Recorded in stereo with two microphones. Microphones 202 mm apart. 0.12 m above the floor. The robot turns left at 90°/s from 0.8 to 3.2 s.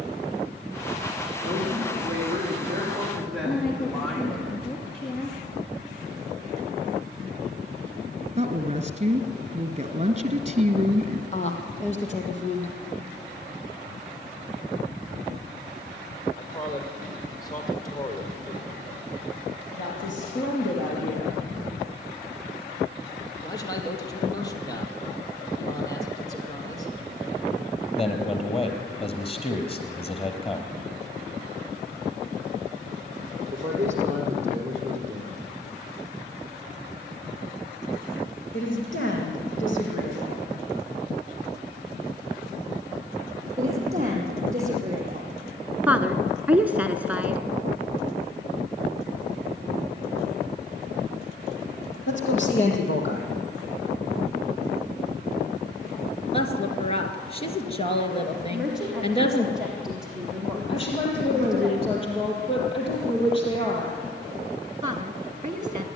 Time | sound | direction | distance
1.4 | a man speaking | 20° right | 10 m
3.4 | a woman speaking | 50° left (ahead or behind) | 2.5 m
8.4 | a woman speaking | 35° right (ahead or behind) | 1.3 m
11.3 | a woman speaking | 35° left (ahead or behind) | 3.5 m
16.3 | a man speaking | 45° left (ahead or behind) | 4.5 m
19.7 | a woman speaking | 70° left (ahead or behind) | 5.5 m
23.4 | a man speaking | 20° left (ahead or behind) | 4 m
27.9 | a man speaking | 30° left (ahead or behind) | 3 m
33.5 | a man speaking | 15° right (ahead or behind) | 6 m
38.5 | a woman speaking | 75° left (ahead or behind) | 6 m
43.6 | a woman speaking | 35° right (ahead or behind) | 7.5 m
45.9 | a woman speaking | 10° right (ahead or behind) | 1.0 m
52.1 | a man speaking | 70° left (ahead or behind) | 4.5 m
56.3 | a woman speaking | 30° left (ahead or behind) | 2 m
58.5 | a woman speaking | 5° right (ahead or behind) | 5.5 m
60.7 | a woman speaking | 25° left (ahead or behind) | 3.5 m
64.8 | a woman speaking | 25° right (ahead or behind) | 1.5 m